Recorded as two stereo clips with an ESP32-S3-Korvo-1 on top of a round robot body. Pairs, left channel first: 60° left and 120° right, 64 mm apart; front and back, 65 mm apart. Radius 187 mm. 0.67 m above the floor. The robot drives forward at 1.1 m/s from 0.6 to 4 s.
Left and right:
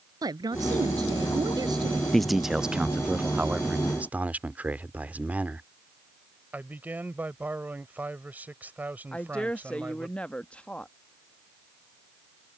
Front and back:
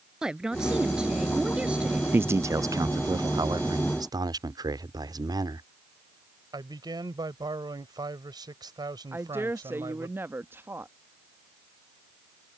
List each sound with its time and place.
0.2 s a woman speaking: 100° right; by 2.0 s 110° right
2.1 s a man speaking: 140° left; by 5.7 s 175° left
6.5 s a man speaking: 175° left
9.1 s a woman speaking: 130° left